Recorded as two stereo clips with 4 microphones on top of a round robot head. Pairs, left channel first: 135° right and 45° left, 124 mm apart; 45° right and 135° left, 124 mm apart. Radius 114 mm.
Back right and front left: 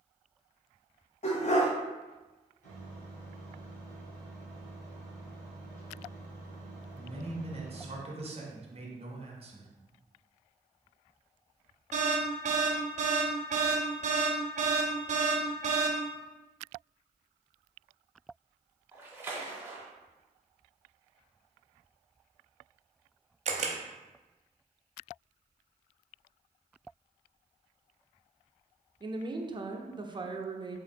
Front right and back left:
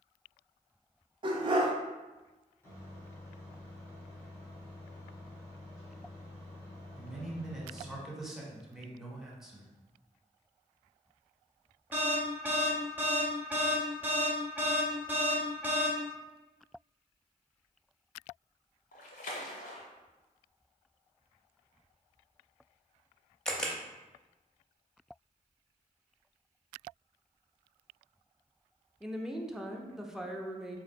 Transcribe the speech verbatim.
Many minutes Hark of the Second made no answer. In the meantime, the fire remained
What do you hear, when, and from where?
1.2 s a dog barking: 175° right, 0.6 m
2.6 s a microwave: 115° right, 1.8 m
7.0 s a man speaking: 45° left, 1.2 m
11.9 s an alarm: 60° left, 0.9 m
18.9 s a splash: 30° right, 0.5 m
23.4 s a camera shutter: 40° left, 0.8 m
29.0 s a woman speaking: 50° left, 0.6 m